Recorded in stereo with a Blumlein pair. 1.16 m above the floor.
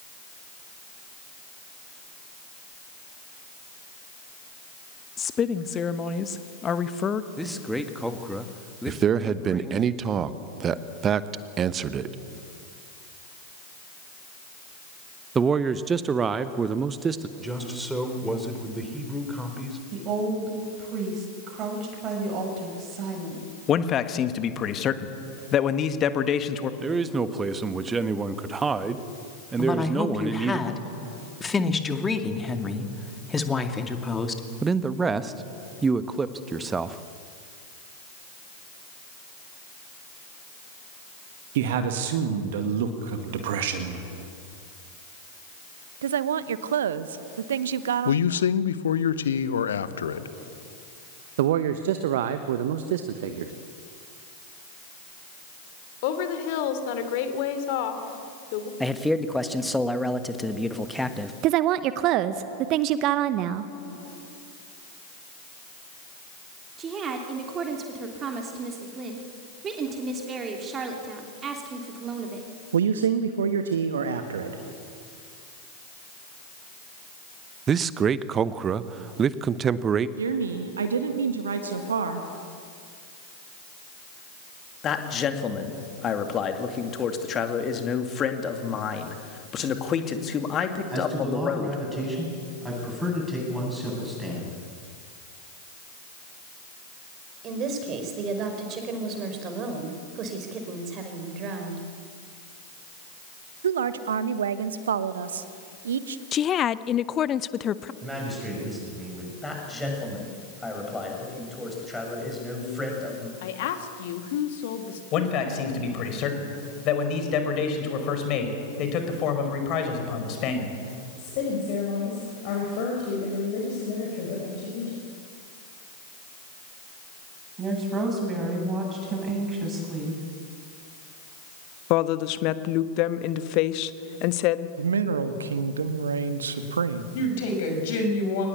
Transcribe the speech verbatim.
Spitting ceremonies are referred. This great cobra. If there had been any talk, that fact answered it. The warriors just arrived were the most distant. Just so was it with the Hebrew copies. The old priest crouched by the altar silently. One fact seems to be pretty certain, that when these depredations were... There is no place in which anyone could hide, and there but is I no one in you had finished your reading, Henry, his wife interposed. But in the rest, you eclipsed yourself. He had assumed a look of depression. Because I want your clothes, the things you've got on. Will you sing before your tea or after it? The warriors just arrived were the most distant figures. Over the hills, not a great ways off. The... I had feared to question Solar relative to the beautiful captive. Because I want your clothes, the things you've got on now. She had, in accordance with her promise to Missus Lind, written to Miss Mary of Charlottetown, asking for the loan of it. Will you sing before your tea or after it? This great conqueror lived contemporary. Dear me, I didn't mean to write so far. That gentleman, I replied, looking towards the traveler, is no friend of mine, but an acquaintance whom I picked As up on the road. Reputation, I prefer to take one simple stand. In this case, the adopted chicken was nursed alone, Pussy's kittens having been drowned. Two large army wagons followed us. Each she had, in accordance with her pro- Magistrate, listen to me with that gentleman, I replied, looking towards the traveler, is no friend of him. I asked you who sold this. One fact seems to be pretty certain, that when these depredations were first made, they took the form of reprisals upon the Spaniard. Spitting ceremonies are referred to in the religious literature of ancient Egypt. Nurse Rosemary watched him anxiously. Father de Smet looked them in the face and said, "The mineral kingdom reigns supreme. You take a genuine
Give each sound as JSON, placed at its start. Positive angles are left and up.
{"t": 5.2, "sound": "a woman speaking", "azimuth_deg": 25, "distance_m": 1.5}
{"t": 7.4, "sound": "a man speaking", "azimuth_deg": 0, "distance_m": 1.9}
{"t": 8.9, "sound": "a man speaking", "azimuth_deg": -25, "distance_m": 1.0}
{"t": 15.3, "sound": "a man speaking", "azimuth_deg": -20, "distance_m": 0.8}
{"t": 17.4, "sound": "a man speaking", "azimuth_deg": -5, "distance_m": 3.5}
{"t": 19.9, "sound": "a woman speaking", "azimuth_deg": -30, "distance_m": 6.5}
{"t": 23.7, "sound": "a man speaking", "azimuth_deg": 30, "distance_m": 1.6}
{"t": 26.8, "sound": "a man speaking", "azimuth_deg": -20, "distance_m": 1.2}
{"t": 29.6, "sound": "a woman speaking", "azimuth_deg": 15, "distance_m": 2.0}
{"t": 34.6, "sound": "a man speaking", "azimuth_deg": -15, "distance_m": 1.1}
{"t": 41.5, "sound": "a man speaking", "azimuth_deg": -55, "distance_m": 1.9}
{"t": 46.0, "sound": "a woman speaking", "azimuth_deg": -60, "distance_m": 1.0}
{"t": 48.0, "sound": "a man speaking", "azimuth_deg": 65, "distance_m": 1.0}
{"t": 51.4, "sound": "a man speaking", "azimuth_deg": -55, "distance_m": 1.0}
{"t": 56.0, "sound": "a woman speaking", "azimuth_deg": 50, "distance_m": 3.0}
{"t": 58.8, "sound": "a man speaking", "azimuth_deg": 0, "distance_m": 1.5}
{"t": 61.4, "sound": "a woman speaking", "azimuth_deg": -40, "distance_m": 0.8}
{"t": 66.8, "sound": "a woman speaking", "azimuth_deg": -25, "distance_m": 3.0}
{"t": 72.7, "sound": "a man speaking", "azimuth_deg": -65, "distance_m": 1.1}
{"t": 77.7, "sound": "a man speaking", "azimuth_deg": -25, "distance_m": 0.9}
{"t": 80.2, "sound": "a woman speaking", "azimuth_deg": -70, "distance_m": 1.6}
{"t": 84.8, "sound": "a man speaking", "azimuth_deg": 25, "distance_m": 2.5}
{"t": 90.9, "sound": "a man speaking", "azimuth_deg": 0, "distance_m": 9.5}
{"t": 97.4, "sound": "a woman speaking", "azimuth_deg": -30, "distance_m": 5.0}
{"t": 103.6, "sound": "a woman speaking", "azimuth_deg": -65, "distance_m": 1.2}
{"t": 106.3, "sound": "a woman speaking", "azimuth_deg": 25, "distance_m": 0.7}
{"t": 108.0, "sound": "a man speaking", "azimuth_deg": -10, "distance_m": 6.5}
{"t": 109.4, "sound": "a man speaking", "azimuth_deg": 5, "distance_m": 7.0}
{"t": 113.4, "sound": "a woman speaking", "azimuth_deg": 55, "distance_m": 2.5}
{"t": 115.1, "sound": "a man speaking", "azimuth_deg": 35, "distance_m": 5.0}
{"t": 121.2, "sound": "a woman speaking", "azimuth_deg": 45, "distance_m": 5.0}
{"t": 127.6, "sound": "a woman speaking", "azimuth_deg": -20, "distance_m": 9.5}
{"t": 131.9, "sound": "a woman speaking", "azimuth_deg": 40, "distance_m": 1.1}
{"t": 134.8, "sound": "a man speaking", "azimuth_deg": -70, "distance_m": 1.5}
{"t": 137.2, "sound": "a woman speaking", "azimuth_deg": 55, "distance_m": 6.0}